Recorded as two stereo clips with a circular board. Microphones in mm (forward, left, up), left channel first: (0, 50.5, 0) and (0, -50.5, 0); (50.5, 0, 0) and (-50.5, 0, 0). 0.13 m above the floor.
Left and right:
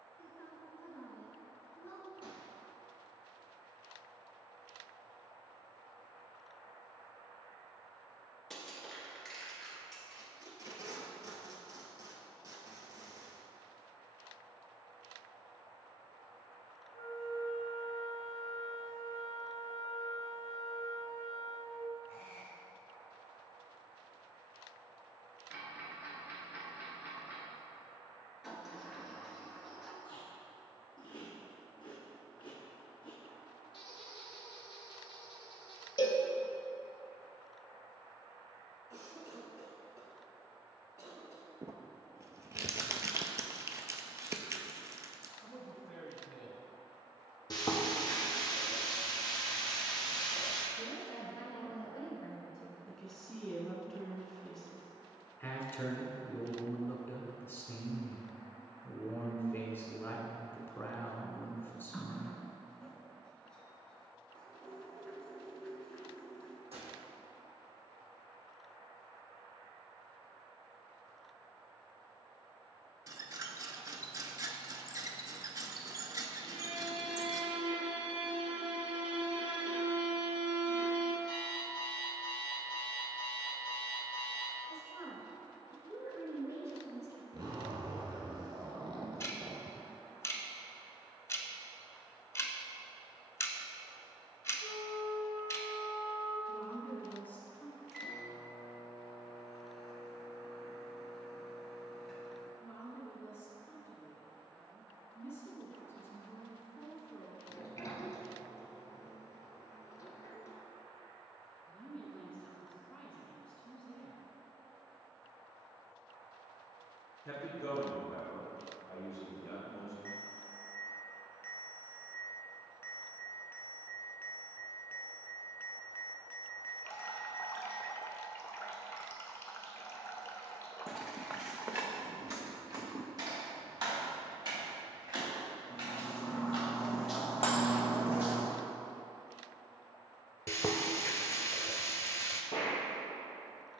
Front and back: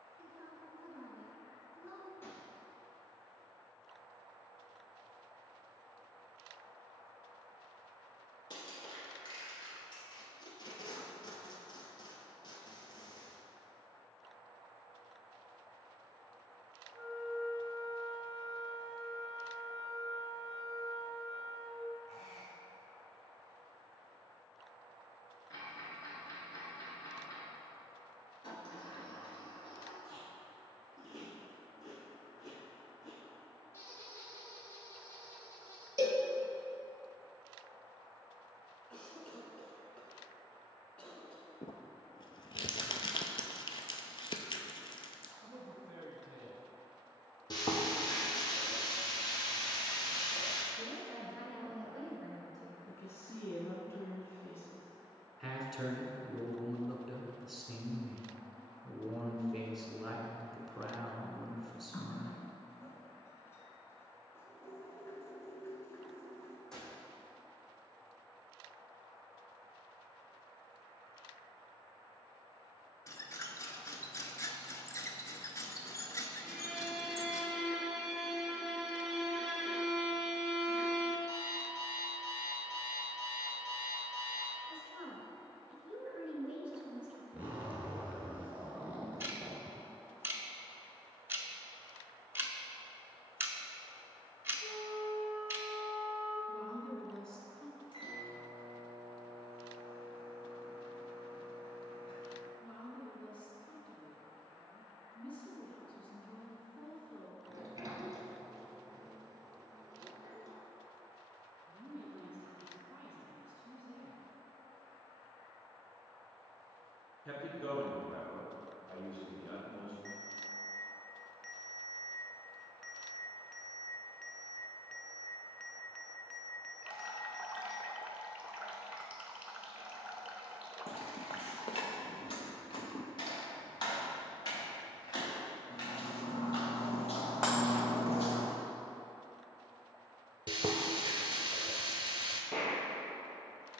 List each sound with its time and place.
0.2 s a woman speaking: 130° left, 1.2 m
2.2 s a gunshot: 60° right, 1.8 m
8.5 s crushing: 5° left, 1.8 m
10.1 s tape being pulled: 35° right, 1.1 m
16.9 s a flute: 70° left, 1.5 m
22.1 s a squeak: 90° left, 1.9 m
25.5 s ticking: 35° right, 2.0 m
28.4 s a sliding door: 5° right, 1.5 m
30.0 s chewing: 50° left, 2.0 m
33.7 s a squeak: 65° left, 1.5 m
36.0 s a cowbell: 125° left, 0.8 m
38.9 s a cough: 70° right, 1.3 m
41.6 s crumpling: 30° right, 0.5 m
45.4 s a man speaking: 170° right, 1.1 m
47.5 s frying: 45° left, 1.2 m
50.8 s a woman speaking: 90° left, 1.7 m
52.9 s a woman speaking: 10° left, 1.1 m
55.4 s a man speaking: 90° left, 1.1 m
61.9 s a running tap: 20° left, 0.8 m
66.7 s a gunshot: 85° right, 1.7 m
73.1 s a squeak: 45° right, 0.5 m
76.4 s a violin: 95° right, 0.8 m
81.3 s an alarm clock: 50° left, 1.7 m
84.7 s a woman speaking: 115° right, 1.5 m
87.3 s a zipper: 115° right, 1.1 m
89.2 s ticking: 130° left, 0.5 m
94.6 s a flute: 40° left, 1.4 m
96.5 s a woman speaking: 65° left, 1.0 m
97.9 s a microwave: 5° left, 1.3 m
102.6 s a woman speaking: 60° left, 1.6 m
107.5 s a sliding door: 135° left, 1.0 m
111.7 s a woman speaking: 145° left, 1.6 m
117.2 s a man speaking: 65° left, 1.8 m
120.0 s a ringtone: 80° left, 0.5 m
126.8 s dripping: 115° left, 0.8 m
130.9 s footsteps: 5° left, 0.8 m; by 136.7 s 55° right, 3.5 m
135.7 s footsteps: 30° left, 1.1 m; by 138.4 s 20° right, 1.9 m
137.4 s breaking glass: 95° left, 1.5 m
140.5 s frying: 145° left, 0.6 m
142.5 s a gunshot: 75° left, 1.5 m